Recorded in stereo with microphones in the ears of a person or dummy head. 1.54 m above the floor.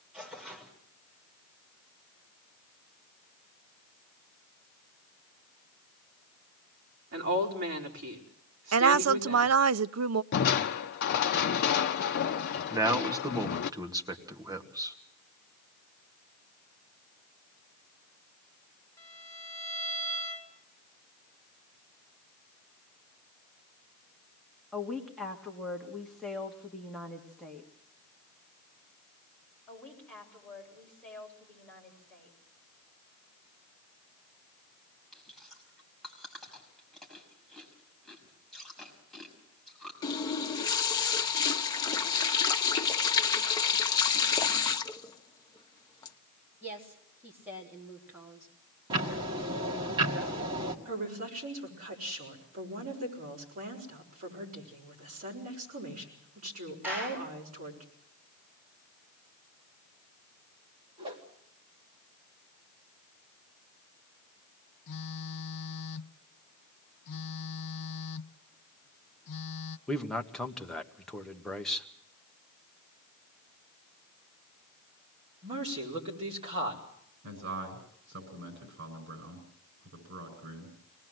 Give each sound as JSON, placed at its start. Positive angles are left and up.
{"t": 0.1, "sound": "tearing paper", "side_deg": -10, "distance_m": 5.5}
{"t": 7.1, "sound": "a woman speaking", "side_deg": -60, "distance_m": 4.0}
{"t": 8.7, "sound": "a woman speaking", "side_deg": -80, "distance_m": 0.6}
{"t": 10.3, "sound": "crushing", "side_deg": 45, "distance_m": 0.9}
{"t": 12.7, "sound": "a man speaking", "side_deg": -25, "distance_m": 2.0}
{"t": 19.0, "sound": "a violin", "side_deg": 10, "distance_m": 2.5}
{"t": 24.7, "sound": "a woman speaking", "side_deg": -5, "distance_m": 2.0}
{"t": 29.7, "sound": "a woman speaking", "side_deg": 0, "distance_m": 8.0}
{"t": 35.1, "sound": "chewing", "side_deg": -5, "distance_m": 6.0}
{"t": 40.0, "sound": "a running tap", "side_deg": 25, "distance_m": 0.8}
{"t": 46.6, "sound": "a woman speaking", "side_deg": -15, "distance_m": 3.5}
{"t": 48.9, "sound": "ticking", "side_deg": -35, "distance_m": 1.9}
{"t": 50.9, "sound": "a woman speaking", "side_deg": -50, "distance_m": 5.5}
{"t": 56.8, "sound": "a clap", "side_deg": -15, "distance_m": 8.0}
{"t": 61.0, "sound": "a whoosh", "side_deg": -35, "distance_m": 3.5}
{"t": 64.9, "sound": "a phone buzzing", "side_deg": 60, "distance_m": 0.8}
{"t": 69.9, "sound": "a man speaking", "side_deg": 0, "distance_m": 1.6}
{"t": 75.4, "sound": "a man speaking", "side_deg": -35, "distance_m": 5.0}
{"t": 77.2, "sound": "a man speaking", "side_deg": -70, "distance_m": 7.0}